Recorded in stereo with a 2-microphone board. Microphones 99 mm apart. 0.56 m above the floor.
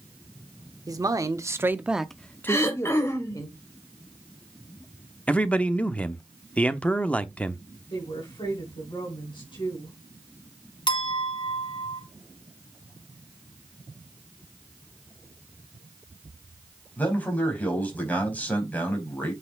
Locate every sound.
0.9 s a man speaking: 40° right (ahead or behind), 1.4 m; by 3.5 s 35° left (ahead or behind), 1.7 m
2.5 s throat clearing: 25° left (ahead or behind), 3 m
5.3 s a man speaking: 15° left (ahead or behind), 0.8 m
7.9 s a woman speaking: 50° left (ahead or behind), 4 m
10.9 s a clink: 55° left (ahead or behind), 3 m
17.0 s a man speaking: 15° left (ahead or behind), 4.5 m